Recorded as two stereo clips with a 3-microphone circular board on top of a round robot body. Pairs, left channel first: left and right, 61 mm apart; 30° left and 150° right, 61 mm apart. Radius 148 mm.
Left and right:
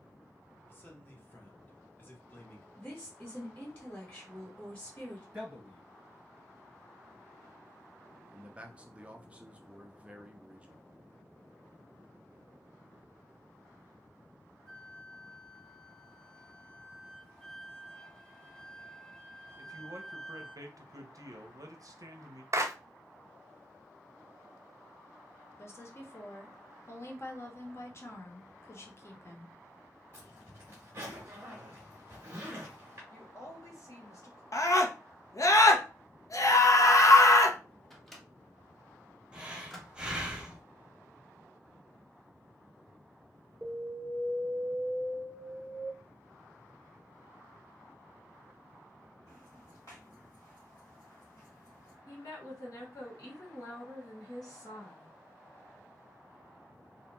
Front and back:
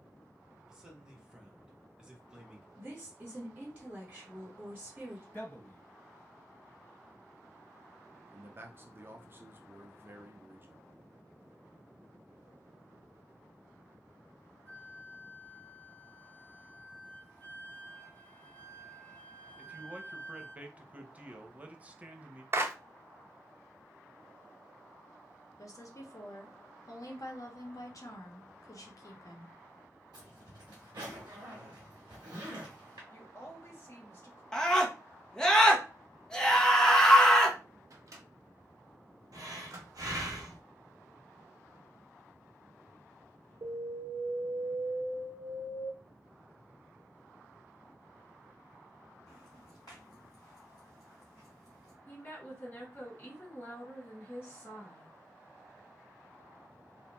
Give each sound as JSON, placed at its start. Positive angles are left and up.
{"t": 0.7, "sound": "a man speaking", "azimuth_deg": 135, "distance_m": 1.2}
{"t": 2.8, "sound": "a woman speaking", "azimuth_deg": 145, "distance_m": 1.3}
{"t": 5.3, "sound": "a man speaking", "azimuth_deg": 0, "distance_m": 1.3}
{"t": 8.3, "sound": "a man speaking", "azimuth_deg": -145, "distance_m": 0.6}
{"t": 14.7, "sound": "a flute", "azimuth_deg": 20, "distance_m": 0.6}
{"t": 19.6, "sound": "a man speaking", "azimuth_deg": -85, "distance_m": 0.7}
{"t": 22.5, "sound": "a clap", "azimuth_deg": -110, "distance_m": 0.5}
{"t": 25.6, "sound": "a woman speaking", "azimuth_deg": 50, "distance_m": 0.8}
{"t": 30.1, "sound": "a zipper", "azimuth_deg": -145, "distance_m": 0.8}
{"t": 33.1, "sound": "a woman speaking", "azimuth_deg": 70, "distance_m": 1.2}
{"t": 34.5, "sound": "a scream", "azimuth_deg": 110, "distance_m": 0.8}
{"t": 37.9, "sound": "a microwave", "azimuth_deg": 175, "distance_m": 0.7}
{"t": 39.3, "sound": "breathing", "azimuth_deg": -165, "distance_m": 0.9}
{"t": 43.6, "sound": "an alarm", "azimuth_deg": -160, "distance_m": 0.7}
{"t": 49.3, "sound": "ticking", "azimuth_deg": 45, "distance_m": 0.6}
{"t": 52.1, "sound": "a woman speaking", "azimuth_deg": 80, "distance_m": 1.7}